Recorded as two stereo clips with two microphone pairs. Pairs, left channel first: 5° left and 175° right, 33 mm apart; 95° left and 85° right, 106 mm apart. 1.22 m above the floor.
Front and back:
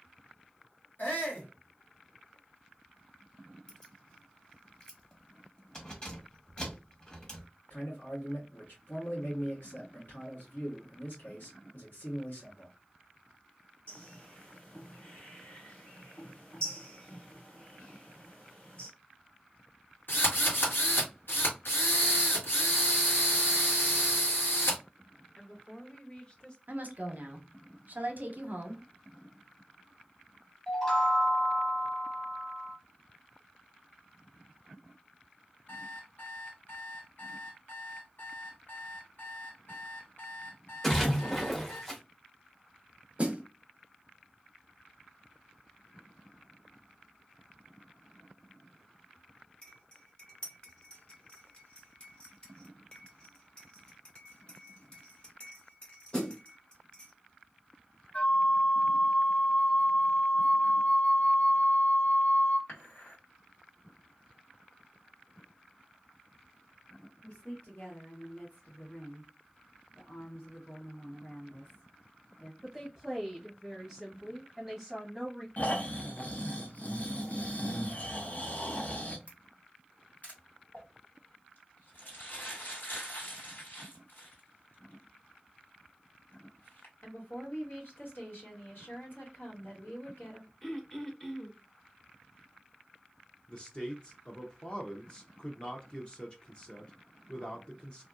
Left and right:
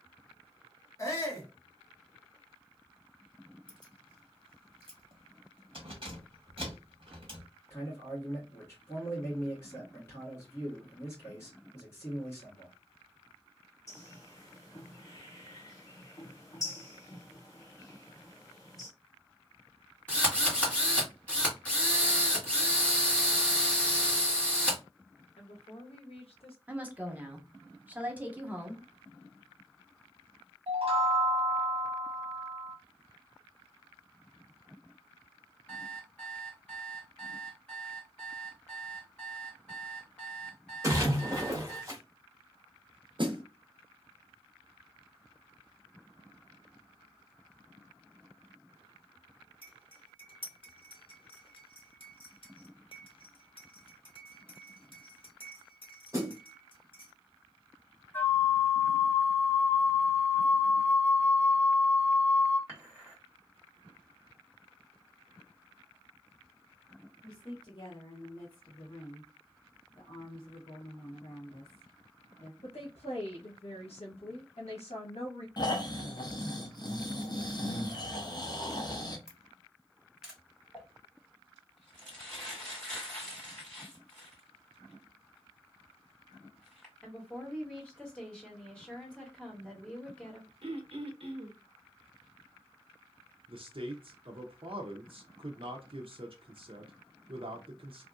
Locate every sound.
1.0 s a shout: 35° left, 1.4 m
3.7 s keys jangling: 50° right, 1.3 m
7.7 s a man speaking: 25° left, 1.5 m
13.9 s a bird: 45° left, 1.2 m
20.1 s a drill: 15° left, 1.6 m
25.4 s a woman speaking: 65° left, 0.9 m
26.7 s a woman speaking: 160° right, 0.7 m
30.7 s a chime: 65° right, 1.0 m
35.7 s an alarm clock: 15° left, 2 m
40.8 s a splash: 60° right, 0.9 m
43.2 s a snare drum: 120° right, 0.5 m
49.6 s cutlery clinking: 60° left, 1.2 m
56.1 s a snare drum: 40° right, 1.4 m
58.1 s a flute: 35° left, 0.6 m
62.7 s dishes clattering: 30° left, 1.8 m
67.2 s a woman speaking: 45° left, 1.1 m
72.6 s a woman speaking: 95° left, 0.9 m
75.6 s snoring: 45° left, 0.7 m
79.3 s a camera shutter: 5° right, 1.4 m
80.7 s crumpling: 10° left, 2 m
87.0 s a woman speaking: 15° left, 1.8 m
90.6 s throat clearing: 65° right, 0.7 m
93.5 s a man speaking: 50° right, 0.6 m